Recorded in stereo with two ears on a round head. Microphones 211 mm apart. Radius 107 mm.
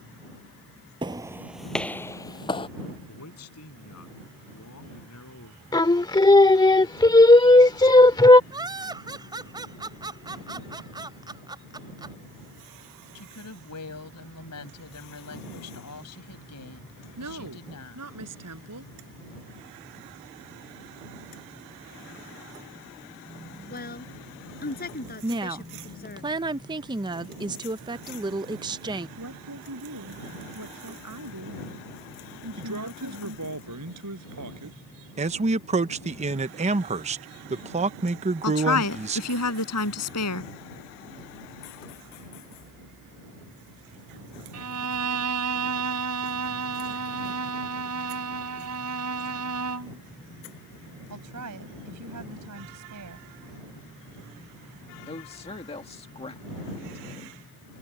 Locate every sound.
1.0 s footsteps: 20° right (ahead or behind); by 2.7 s 25° left (ahead or behind)
3.1 s a man speaking: 65° left (ahead or behind)
5.7 s singing: 20° left (ahead or behind)
8.5 s laughter: 20° right (ahead or behind)
13.2 s a woman speaking: 85° left
17.2 s a woman speaking: 70° right (ahead or behind)
23.7 s a woman speaking: 40° left (ahead or behind)
25.2 s a woman speaking: 20° right (ahead or behind)
29.2 s a woman speaking: 80° right
32.6 s a man speaking: 75° right (ahead or behind)
35.2 s a man speaking: 30° right (ahead or behind)
38.4 s a woman speaking: 70° left (ahead or behind)
44.5 s a violin: 85° right
51.1 s a woman speaking: 85° right
55.1 s a woman speaking: 25° left (ahead or behind)